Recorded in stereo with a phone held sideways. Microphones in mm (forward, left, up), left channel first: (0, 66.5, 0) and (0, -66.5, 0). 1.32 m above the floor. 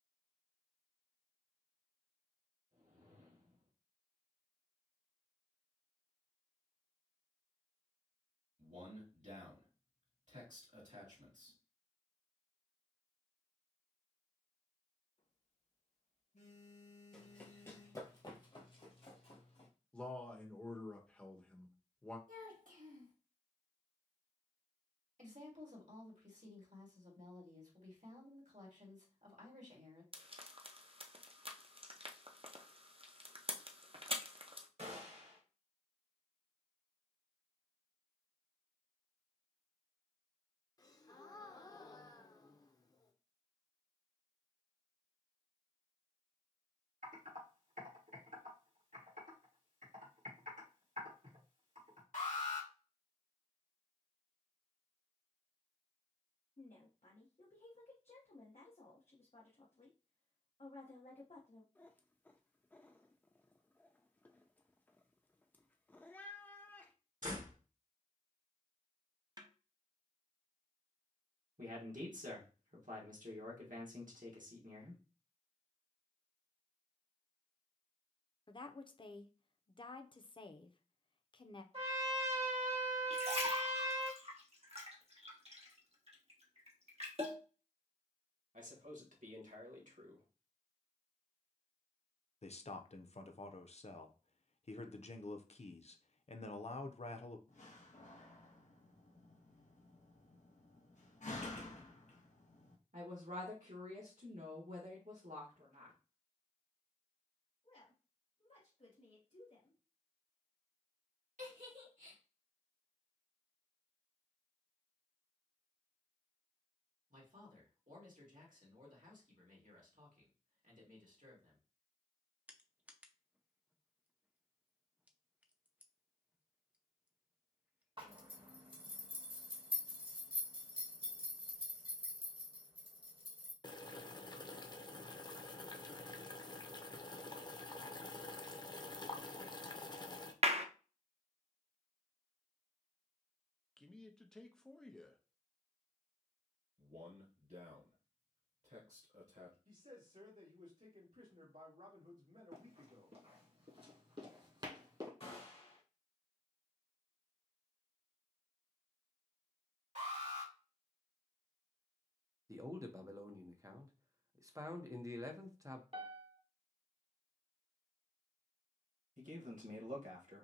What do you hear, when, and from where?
2.7 s a whoosh: 75° right (ahead or behind), 1.4 m
8.6 s a man speaking: 70° right (ahead or behind), 2 m
15.2 s a phone buzzing: 60° left (ahead or behind), 1.0 m
17.1 s running footsteps: 5° left (ahead or behind), 1.3 m; by 19.7 s 55° left (ahead or behind), 2 m
19.9 s a man speaking: 10° left (ahead or behind), 0.9 m
22.3 s a child speaking: 85° right, 1.6 m
25.2 s a woman speaking: 65° right (ahead or behind), 1.8 m
30.1 s frying: 45° right (ahead or behind), 0.6 m
34.8 s a gunshot: 55° right (ahead or behind), 1.0 m
40.8 s a gasp: 30° left (ahead or behind), 0.6 m
47.0 s typing on a keyboard: 75° right (ahead or behind), 2.0 m
52.1 s an alarm: 70° left (ahead or behind), 1.5 m
56.6 s a woman speaking: 55° left (ahead or behind), 0.9 m
61.8 s a cat meowing: 15° left (ahead or behind), 0.5 m
67.2 s a door slam: 75° right (ahead or behind), 1.6 m
69.4 s a snare drum: 30° right (ahead or behind), 0.6 m
71.6 s a man speaking: 85° right, 1.2 m
78.5 s a woman speaking: 40° left (ahead or behind), 0.5 m
81.7 s a trumpet: 45° right (ahead or behind), 1.5 m
83.1 s a splash: 50° right (ahead or behind), 1.3 m
88.5 s a man speaking: 75° right (ahead or behind), 1.4 m
92.4 s a man speaking: 55° left (ahead or behind), 0.6 m
97.5 s a door slam: 65° left (ahead or behind), 1.0 m
102.9 s a woman speaking: 80° right, 1.2 m
107.6 s a woman speaking: 65° left (ahead or behind), 2 m
111.4 s a giggle: 75° right (ahead or behind), 1.9 m
117.1 s a man speaking: 85° right, 1.8 m
122.5 s crushing: 10° right (ahead or behind), 0.5 m
128.0 s a zipper: 40° right (ahead or behind), 1.2 m
133.6 s boiling: 35° left (ahead or behind), 0.5 m
140.4 s a clap: 50° right (ahead or behind), 0.5 m
143.8 s a man speaking: 5° left (ahead or behind), 0.6 m
146.8 s a man speaking: 60° right (ahead or behind), 0.8 m
149.7 s a man speaking: 85° right, 2 m
152.5 s running footsteps: 55° right (ahead or behind), 2.5 m; by 155.1 s 30° right (ahead or behind), 1.6 m
155.2 s a gunshot: 50° left (ahead or behind), 1.9 m
159.9 s an alarm: 65° right (ahead or behind), 1.9 m
162.5 s a man speaking: 25° right (ahead or behind), 0.6 m
165.9 s a piano: 45° right (ahead or behind), 0.6 m
169.2 s a man speaking: 70° right (ahead or behind), 1.3 m